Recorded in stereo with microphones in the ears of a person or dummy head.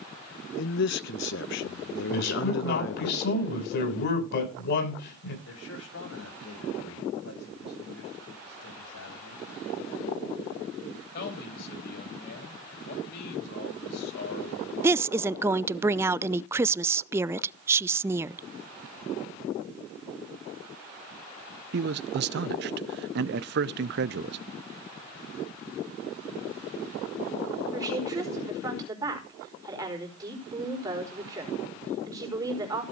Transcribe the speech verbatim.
In this conception, there is undeniably... This would not be so if there were but one... If they're sure strong enough, David, Lexington's fingers to keep the stiffness out of you. Tell me, said the young man, what means all this sorrow? This isn't going to bring out any Christmas spirit, she sneered. He was astonished, and at first incredulous. Her shade twisted the front to the back, had added a deep blue bow to the trim, and she believed that often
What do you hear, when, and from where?
0.6 s a man speaking: 60° left (ahead or behind), 0.9 m
2.1 s a man speaking: 65° left (ahead or behind), 8 m
5.5 s a man speaking: 85° left, 9.5 m
11.1 s a man speaking: 60° left (ahead or behind), 6 m
14.8 s a woman speaking: 15° right (ahead or behind), 0.5 m
21.7 s a man speaking: 60° right (ahead or behind), 0.6 m
27.7 s a woman speaking: 20° right (ahead or behind), 5 m